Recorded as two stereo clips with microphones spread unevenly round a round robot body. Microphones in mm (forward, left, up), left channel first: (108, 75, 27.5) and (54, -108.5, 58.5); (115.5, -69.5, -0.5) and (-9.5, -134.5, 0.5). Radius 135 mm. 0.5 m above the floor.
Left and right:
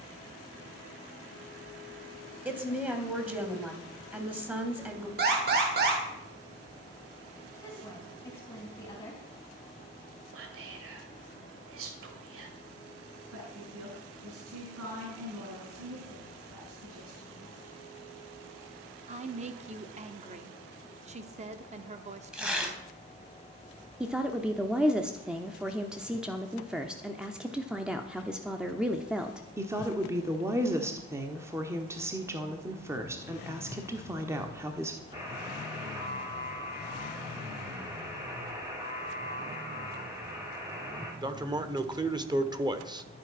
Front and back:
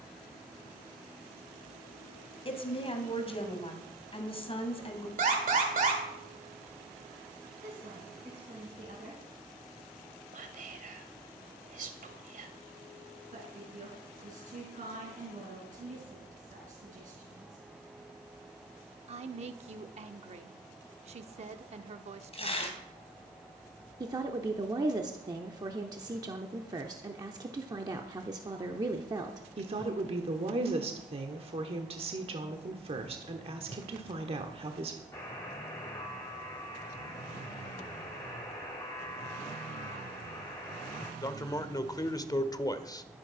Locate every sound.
2.5 s a woman speaking: 25° right, 3 m
5.2 s an alarm: 150° right, 3 m
7.6 s a woman speaking: 150° left, 3.5 m
10.3 s whispering: 130° right, 2.5 m
13.3 s a woman speaking: 125° right, 5 m
19.1 s a woman speaking: 160° right, 0.9 m
22.3 s tearing paper: 20° right, 3 m
24.0 s a woman speaking: 155° left, 0.8 m
29.6 s a woman speaking: 170° left, 1.3 m
35.1 s a buzzer: 40° right, 8.5 m
41.2 s a man speaking: 35° right, 1.6 m